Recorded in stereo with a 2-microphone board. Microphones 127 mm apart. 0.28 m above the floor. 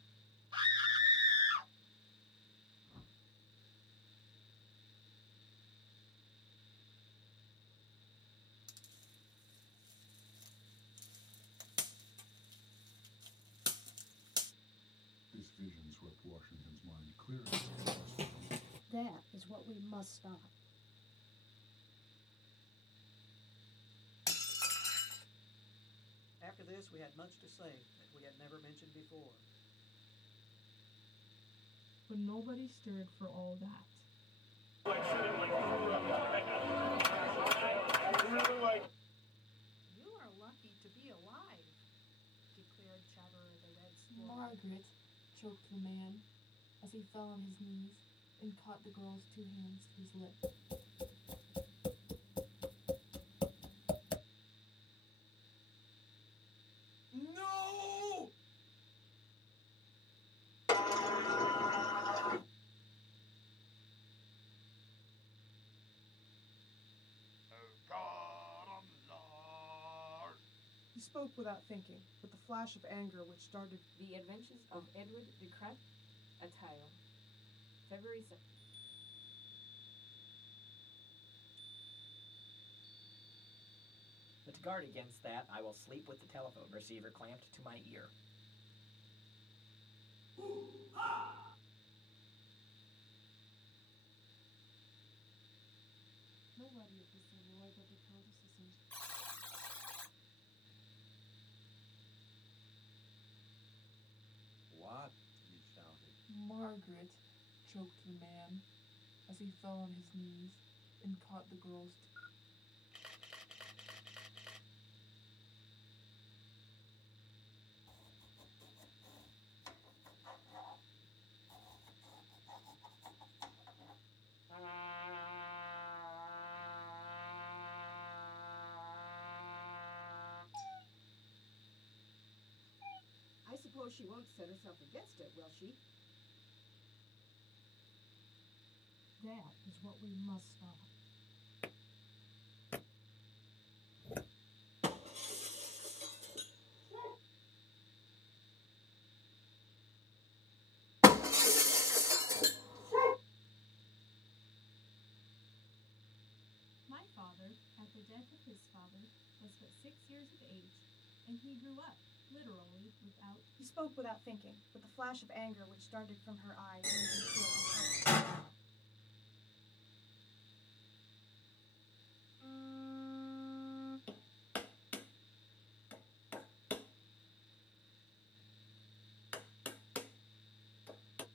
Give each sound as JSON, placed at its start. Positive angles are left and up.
{"t": 0.5, "sound": "a scream", "side_deg": -40, "distance_m": 1.4}
{"t": 2.8, "sound": "a whoosh", "side_deg": -35, "distance_m": 1.8}
{"t": 8.7, "sound": "a pop", "side_deg": -35, "distance_m": 1.1}
{"t": 15.3, "sound": "a man speaking", "side_deg": -15, "distance_m": 2.0}
{"t": 17.5, "sound": "running footsteps", "side_deg": 20, "distance_m": 0.5}
{"t": 18.9, "sound": "a woman speaking", "side_deg": -30, "distance_m": 1.0}
{"t": 24.3, "sound": "dishes clattering", "side_deg": 25, "distance_m": 0.8}
{"t": 26.4, "sound": "a man speaking", "side_deg": 20, "distance_m": 1.0}
{"t": 32.1, "sound": "a woman speaking", "side_deg": -65, "distance_m": 2.0}
{"t": 34.9, "sound": "a clap", "side_deg": -45, "distance_m": 1.7}
{"t": 39.9, "sound": "a woman speaking", "side_deg": -10, "distance_m": 0.9}
{"t": 44.1, "sound": "a woman speaking", "side_deg": 40, "distance_m": 1.5}
{"t": 50.4, "sound": "tapping", "side_deg": 40, "distance_m": 0.9}
{"t": 57.1, "sound": "a shout", "side_deg": -30, "distance_m": 1.7}
{"t": 60.7, "sound": "a sliding door", "side_deg": 30, "distance_m": 1.2}
{"t": 67.5, "sound": "singing", "side_deg": -10, "distance_m": 0.6}
{"t": 71.0, "sound": "a woman speaking", "side_deg": -25, "distance_m": 1.0}
{"t": 74.0, "sound": "a woman speaking", "side_deg": -50, "distance_m": 1.4}
{"t": 78.5, "sound": "a chime", "side_deg": -40, "distance_m": 1.9}
{"t": 84.5, "sound": "a man speaking", "side_deg": -20, "distance_m": 1.2}
{"t": 90.4, "sound": "a shout", "side_deg": -50, "distance_m": 2.0}
{"t": 96.6, "sound": "a woman speaking", "side_deg": 5, "distance_m": 1.5}
{"t": 98.9, "sound": "a buzzer", "side_deg": 15, "distance_m": 1.3}
{"t": 104.7, "sound": "a man speaking", "side_deg": -25, "distance_m": 1.0}
{"t": 106.3, "sound": "a woman speaking", "side_deg": -5, "distance_m": 1.6}
{"t": 112.2, "sound": "a camera shutter", "side_deg": -5, "distance_m": 0.6}
{"t": 117.9, "sound": "chopping", "side_deg": 25, "distance_m": 1.0}
{"t": 124.5, "sound": "a trumpet", "side_deg": 50, "distance_m": 0.7}
{"t": 130.5, "sound": "a cat meowing", "side_deg": 35, "distance_m": 0.5}
{"t": 133.4, "sound": "a woman speaking", "side_deg": -30, "distance_m": 2.0}
{"t": 139.2, "sound": "a woman speaking", "side_deg": -25, "distance_m": 1.8}
{"t": 141.6, "sound": "a clap", "side_deg": 15, "distance_m": 0.7}
{"t": 144.8, "sound": "breaking glass", "side_deg": -70, "distance_m": 0.9}
{"t": 151.0, "sound": "breaking glass", "side_deg": -25, "distance_m": 0.8}
{"t": 156.9, "sound": "a woman speaking", "side_deg": -50, "distance_m": 2.0}
{"t": 163.6, "sound": "a woman speaking", "side_deg": -5, "distance_m": 1.0}
{"t": 166.8, "sound": "a door slam", "side_deg": 15, "distance_m": 1.1}
{"t": 172.4, "sound": "a violin", "side_deg": 10, "distance_m": 1.3}
{"t": 174.1, "sound": "hammering", "side_deg": 15, "distance_m": 0.6}